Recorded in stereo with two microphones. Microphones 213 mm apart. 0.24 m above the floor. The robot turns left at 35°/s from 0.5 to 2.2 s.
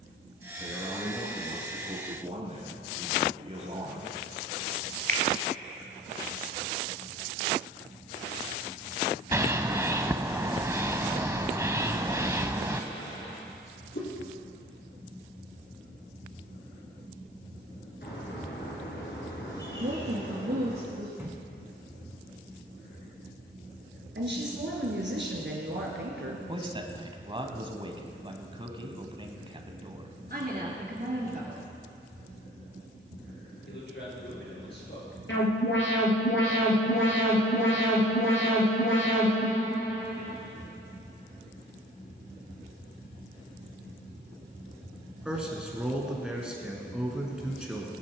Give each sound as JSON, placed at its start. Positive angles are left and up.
{"t": 0.6, "sound": "a man speaking", "azimuth_deg": 25, "distance_m": 4.0}
{"t": 5.1, "sound": "a finger snap", "side_deg": -40, "distance_m": 1.2}
{"t": 9.3, "sound": "a bird", "side_deg": -15, "distance_m": 0.7}
{"t": 13.9, "sound": "a whoosh", "side_deg": 50, "distance_m": 3.5}
{"t": 18.0, "sound": "a bird", "side_deg": 55, "distance_m": 3.0}
{"t": 19.8, "sound": "a woman speaking", "side_deg": -55, "distance_m": 3.0}
{"t": 21.2, "sound": "a thud", "side_deg": -10, "distance_m": 4.0}
{"t": 24.1, "sound": "a woman speaking", "side_deg": -60, "distance_m": 3.0}
{"t": 26.5, "sound": "a man speaking", "side_deg": -25, "distance_m": 1.3}
{"t": 30.3, "sound": "a woman speaking", "side_deg": -50, "distance_m": 3.0}
{"t": 33.7, "sound": "a man speaking", "side_deg": 55, "distance_m": 4.5}
{"t": 35.3, "sound": "an alarm", "side_deg": 65, "distance_m": 4.0}
{"t": 45.2, "sound": "a man speaking", "side_deg": -5, "distance_m": 2.5}